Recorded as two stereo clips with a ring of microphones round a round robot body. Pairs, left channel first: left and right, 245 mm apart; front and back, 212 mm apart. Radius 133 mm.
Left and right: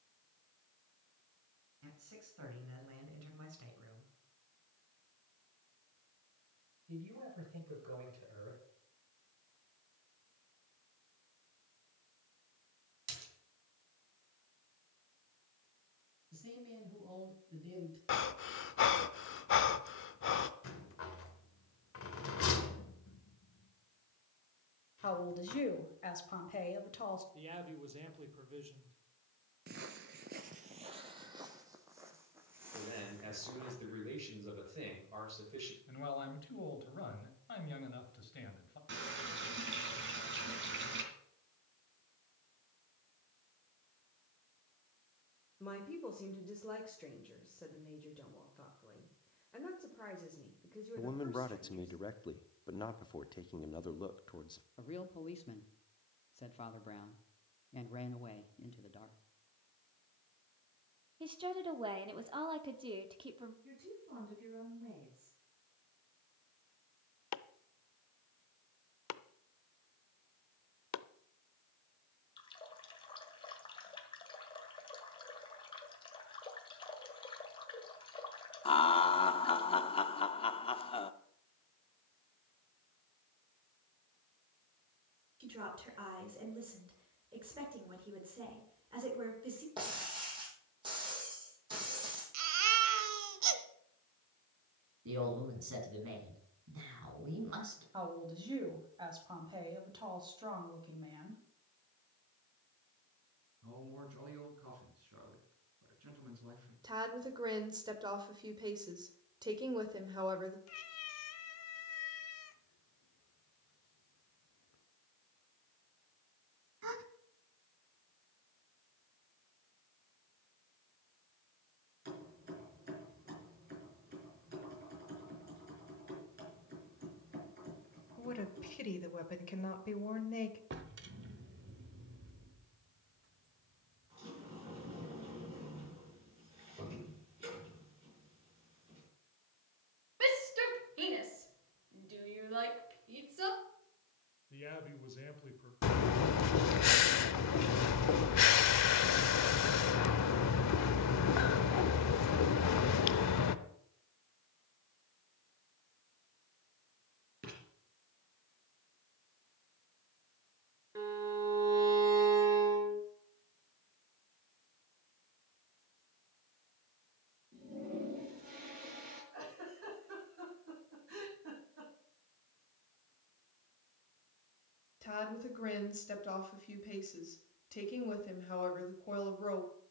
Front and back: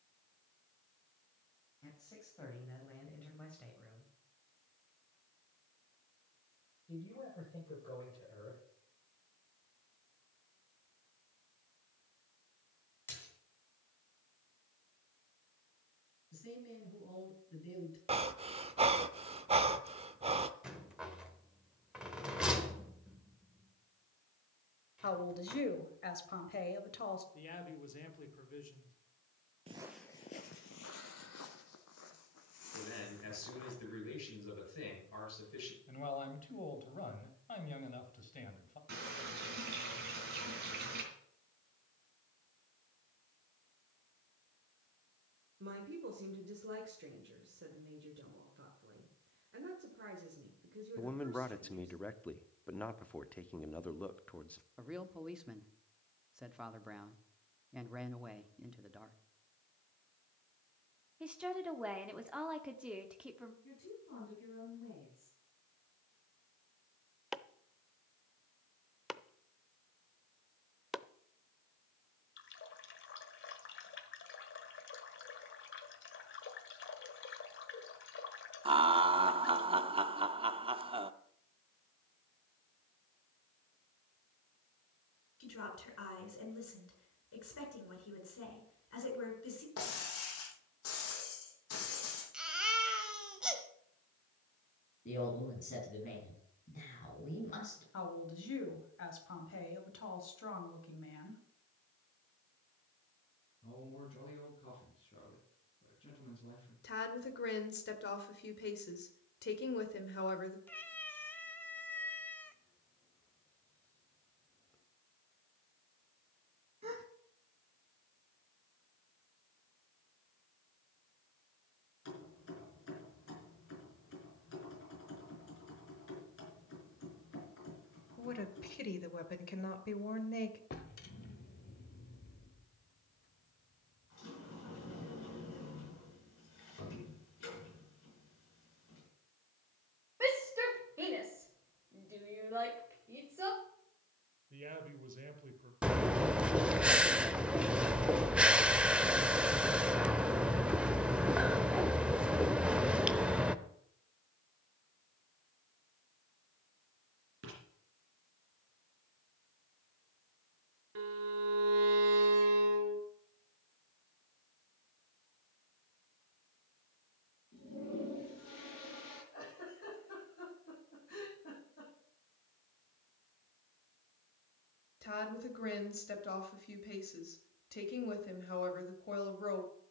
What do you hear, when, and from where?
1.8 s a man speaking: 70° right, 3.5 m; by 4.1 s 90° right, 2.5 m
6.9 s a man speaking: 70° right, 8.5 m
13.1 s a splash: 80° right, 3 m
16.3 s a man speaking: 20° right, 8 m
18.1 s breathing: 120° left, 0.8 m
20.6 s a rattle: 95° left, 2 m
25.0 s a woman speaking: 35° left, 2 m
27.3 s a man speaking: 35° right, 1.9 m
29.7 s footsteps: 125° right, 0.5 m; by 33.7 s 5° right, 2.5 m
32.7 s a man speaking: 25° right, 8 m
35.9 s a man speaking: 50° left, 3 m
38.9 s a running tap: 130° right, 3 m
45.6 s a woman speaking: 175° left, 2.0 m
51.0 s a man speaking: 70° left, 0.8 m
54.8 s a man speaking: 100° left, 1.1 m
61.2 s a woman speaking: 105° right, 1.4 m
63.6 s a woman speaking: 40° right, 5.5 m
67.3 s chopping: 90° left, 0.6 m
72.4 s a running tap: 20° left, 1.6 m
78.7 s laughter: 140° left, 0.9 m
85.4 s a woman speaking: 20° right, 6.5 m
89.8 s breaking glass: 20° right, 4.5 m
92.3 s a baby crying: 95° right, 1.3 m
95.0 s a man speaking: 60° right, 4.5 m
97.9 s a woman speaking: 20° right, 3.5 m
103.6 s a man speaking: 65° right, 5 m
106.8 s a woman speaking: 20° right, 2 m
110.7 s a cat meowing: 80° left, 1.4 m
116.8 s a gasp: 115° right, 1.1 m
122.0 s keys jangling: 35° right, 5 m
128.2 s a woman speaking: 35° left, 1.7 m
130.7 s a drawer: 50° right, 1.1 m
134.1 s a sliding door: 20° right, 6.5 m
140.2 s a shout: 100° right, 3 m
144.5 s a man speaking: 135° left, 2 m
145.8 s breathing: 95° left, 0.7 m
157.4 s writing: 145° right, 3.5 m
160.9 s a violin: 165° right, 2.5 m
167.5 s a toilet flushing: 35° right, 6 m
169.3 s a giggle: 55° right, 8.5 m
175.0 s a woman speaking: 35° left, 3 m